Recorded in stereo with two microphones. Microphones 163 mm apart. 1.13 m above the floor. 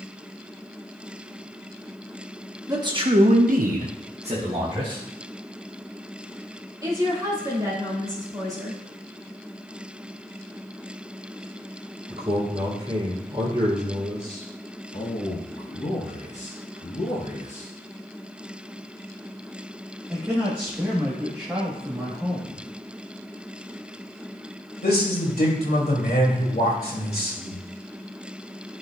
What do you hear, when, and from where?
2.7 s a man speaking: 20° right (ahead or behind), 1.5 m; by 5.0 s 30° right (ahead or behind), 2.5 m
6.8 s a woman speaking: 20° right (ahead or behind), 2 m
12.1 s a man speaking: 30° right (ahead or behind), 3 m
14.9 s a man speaking: 45° left (ahead or behind), 1.1 m
20.1 s a man speaking: 15° right (ahead or behind), 1.5 m
24.8 s a man speaking: 70° left (ahead or behind), 2.5 m